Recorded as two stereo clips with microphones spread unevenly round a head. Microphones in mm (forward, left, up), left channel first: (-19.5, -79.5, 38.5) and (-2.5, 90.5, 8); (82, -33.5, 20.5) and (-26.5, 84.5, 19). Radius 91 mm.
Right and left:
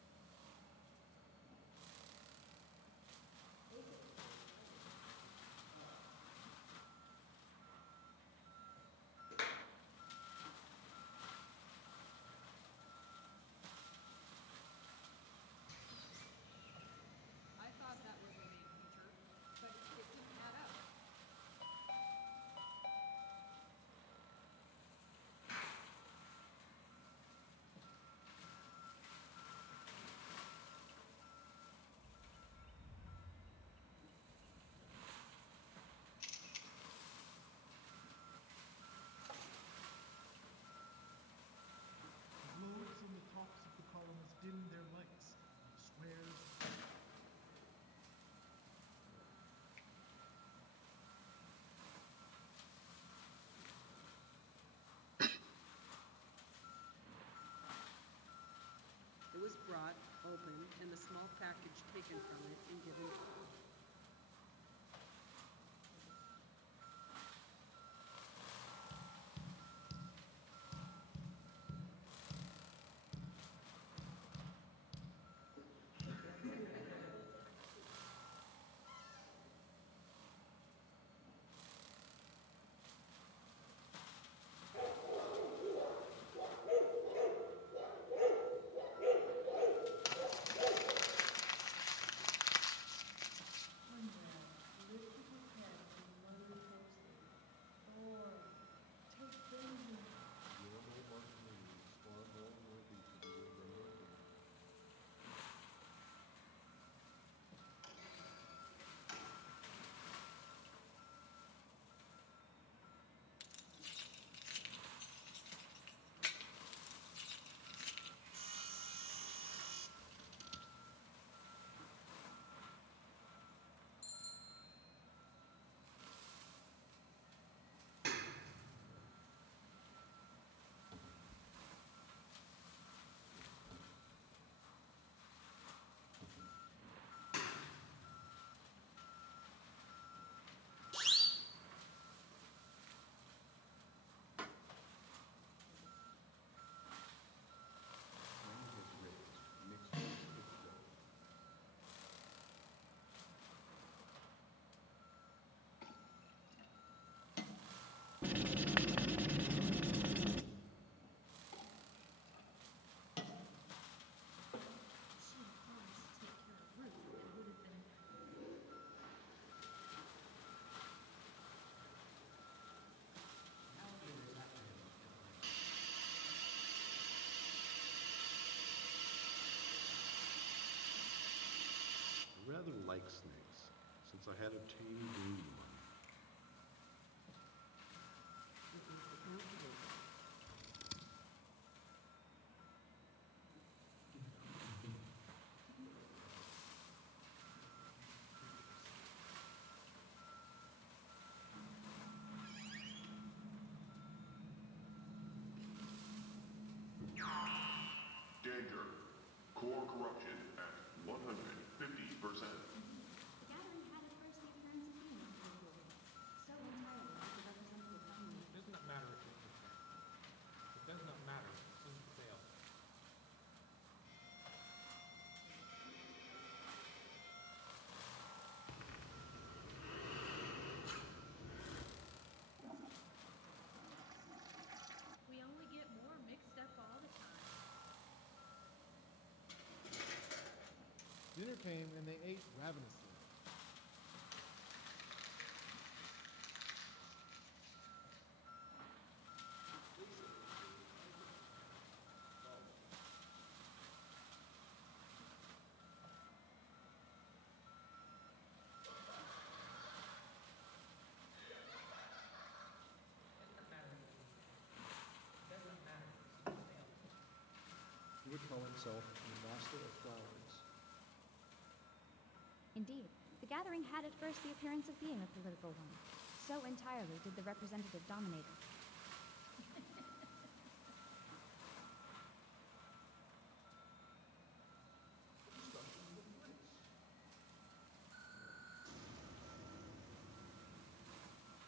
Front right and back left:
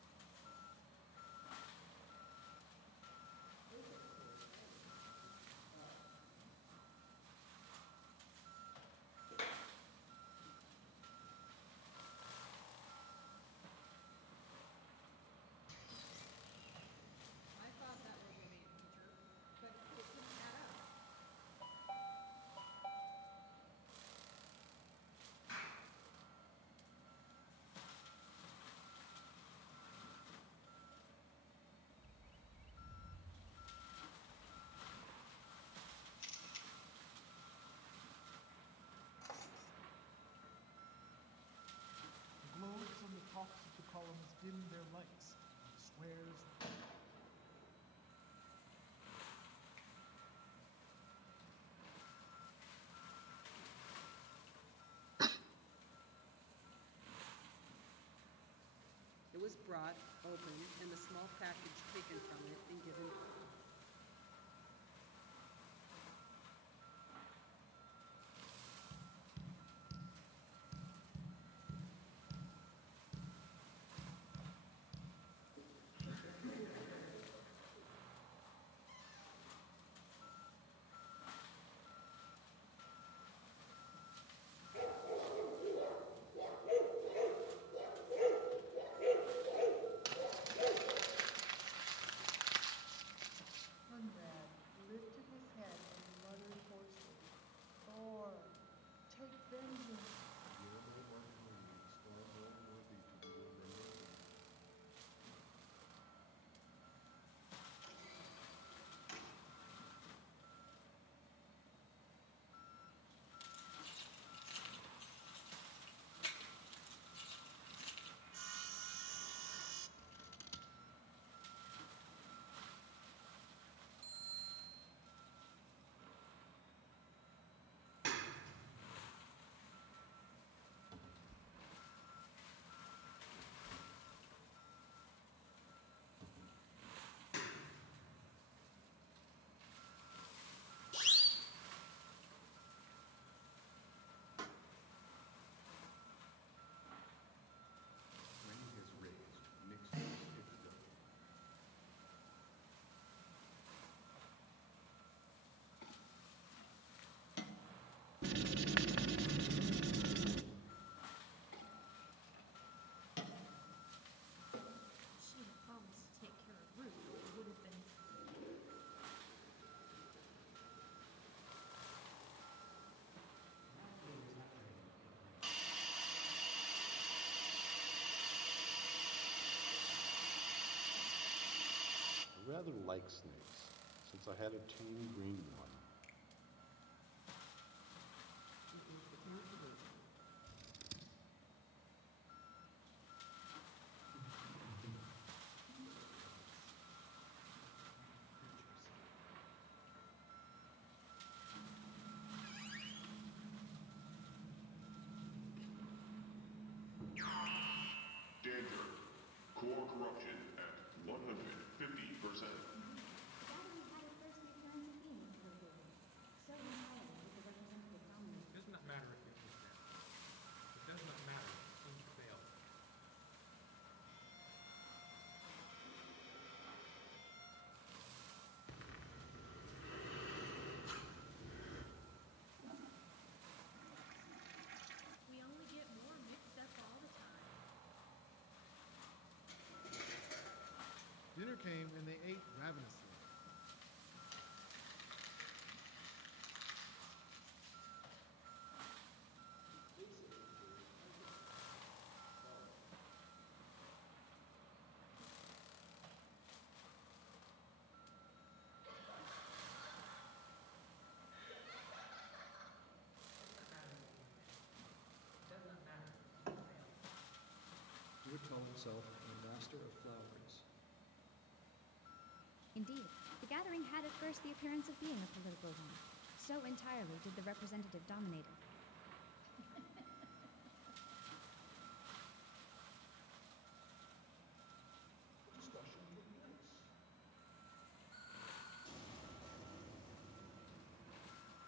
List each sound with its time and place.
3.7 s a man speaking: 85° right, 3.5 m
9.3 s a clap: 105° right, 1.0 m
15.7 s a bird: 60° right, 3.5 m
17.6 s a woman speaking: 100° right, 3 m
21.6 s a chime: 125° right, 1.7 m
25.5 s a clap: 75° right, 8.5 m
31.9 s a bird: 15° right, 7 m
36.2 s a camera shutter: 80° right, 3 m
39.2 s a drawer: 25° left, 1.8 m
42.4 s a man speaking: 65° left, 1.7 m
46.6 s a gunshot: 115° right, 1.3 m
49.8 s a finger snap: 50° right, 1.8 m
55.2 s a cough: 70° left, 0.6 m
59.3 s a woman speaking: 110° left, 0.8 m
62.1 s a squeak: 85° right, 4 m
68.9 s tapping: 150° right, 4 m
75.4 s laughter: 70° right, 3 m
78.9 s a cupboard door: 80° right, 6 m
84.7 s a dog barking: 20° right, 6.5 m
90.0 s crumpling: 160° right, 0.7 m
93.9 s a woman speaking: 40° left, 3 m
100.5 s a man speaking: 35° right, 2 m
103.2 s a chime: 75° right, 1.3 m
107.8 s a clunk: 105° right, 8.5 m
113.4 s keys jangling: 110° right, 1.7 m
118.2 s sawing: 145° left, 0.8 m
120.0 s scissors: 25° left, 1.6 m
124.0 s a bicycle bell: 155° right, 8 m
128.0 s a clap: 120° left, 0.9 m
130.9 s a cupboard door: 140° left, 0.7 m
137.3 s a clap: 85° right, 1.0 m
140.9 s a siren: 5° right, 2.5 m
144.4 s a pop: straight behind, 1.0 m
148.4 s a man speaking: 35° right, 3 m
149.9 s a snare drum: 150° right, 5.5 m
155.8 s a clink: 70° right, 1.4 m
158.2 s writing: 170° left, 0.9 m
161.5 s a clink: 35° right, 2.5 m
165.1 s a woman speaking: 50° left, 2.5 m
166.8 s a toilet flushing: 100° right, 7.5 m
173.7 s a man speaking: 155° right, 5.5 m
175.4 s a hiss: 45° left, 1.5 m
182.3 s a man speaking: 70° left, 1.1 m
186.0 s a finger snap: 20° right, 2.5 m
188.7 s a woman speaking: 75° right, 1.4 m
190.5 s scissors: 175° right, 2.5 m
194.1 s a man speaking: 145° right, 3.5 m
195.6 s a woman speaking: 55° right, 5.5 m
201.5 s a squeak: 35° left, 5 m
207.2 s an alarm: 15° right, 3.5 m
212.7 s a woman speaking: 110° right, 3 m
218.5 s a man speaking: 30° right, 1.9 m
224.0 s a violin: 70° right, 3 m
228.7 s breathing: 85° right, 3 m
230.8 s a zipper: 70° right, 4.5 m
232.6 s a toilet flushing: 145° left, 0.7 m
235.3 s a woman speaking: 75° right, 2 m
239.5 s cutlery clinking: 85° right, 1.6 m
241.3 s a man speaking: 35° right, 0.7 m
244.3 s crumpling: 60° right, 4 m
250.0 s a man speaking: 110° right, 4 m
258.8 s laughter: 25° right, 7.5 m
263.4 s a man speaking: 130° right, 7 m
266.5 s a thud: 175° left, 1.2 m
268.2 s a man speaking: 25° right, 1.9 m
272.8 s a woman speaking: 15° right, 0.6 m
279.4 s a giggle: 130° right, 2.5 m
285.5 s a man speaking: 10° right, 5.5 m
288.1 s an explosion: 15° left, 3.5 m